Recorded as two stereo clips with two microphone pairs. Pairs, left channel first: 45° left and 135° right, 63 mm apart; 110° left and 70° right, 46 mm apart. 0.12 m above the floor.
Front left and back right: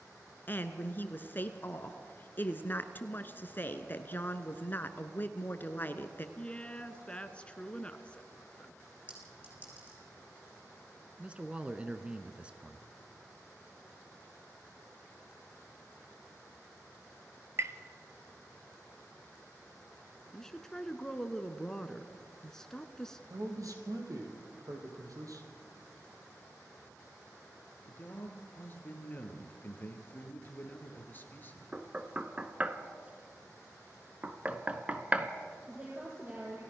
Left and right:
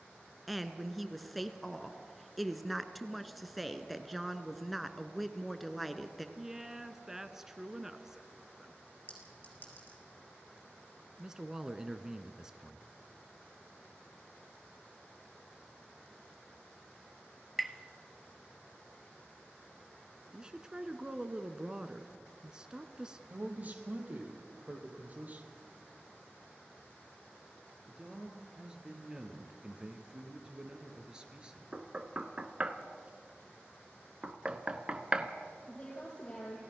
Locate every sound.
0.5 s a woman speaking: 25° left, 1.2 m
6.4 s a woman speaking: 5° left, 1.1 m
9.1 s a clink: 165° left, 5 m
11.2 s a man speaking: 125° right, 1.1 m
17.6 s tapping: 160° right, 1.1 m
20.3 s a woman speaking: 25° right, 1.1 m
23.3 s a man speaking: 120° right, 3.5 m
27.9 s a man speaking: 5° right, 2.5 m
31.7 s knocking: 105° right, 1.2 m
35.7 s a woman speaking: 170° left, 4.5 m